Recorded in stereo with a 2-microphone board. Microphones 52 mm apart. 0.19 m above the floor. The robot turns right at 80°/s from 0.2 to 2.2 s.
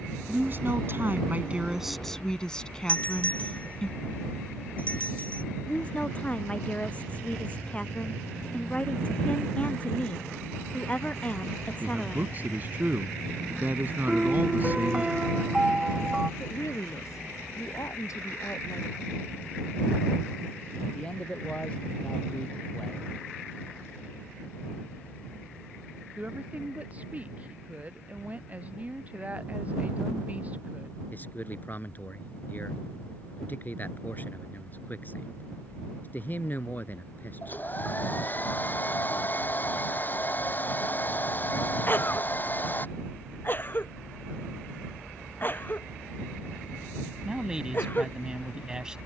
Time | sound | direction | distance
0.3 | a woman speaking | 130° right | ?
2.9 | a doorbell | 30° left (ahead or behind) | ?
5.7 | a woman speaking | 20° left (ahead or behind) | ?
11.8 | a man speaking | 40° right (ahead or behind) | ?
14.1 | a piano | 15° right (ahead or behind) | ?
16.4 | a woman speaking | 70° left (ahead or behind) | ?
20.9 | a man speaking | 20° left (ahead or behind) | ?
26.1 | a woman speaking | 30° right (ahead or behind) | ?
31.1 | a man speaking | 35° left (ahead or behind) | ?
37.4 | a hair dryer | 40° left (ahead or behind) | ?
41.9 | a cough | 35° left (ahead or behind) | ?
47.2 | a man speaking | 15° right (ahead or behind) | ?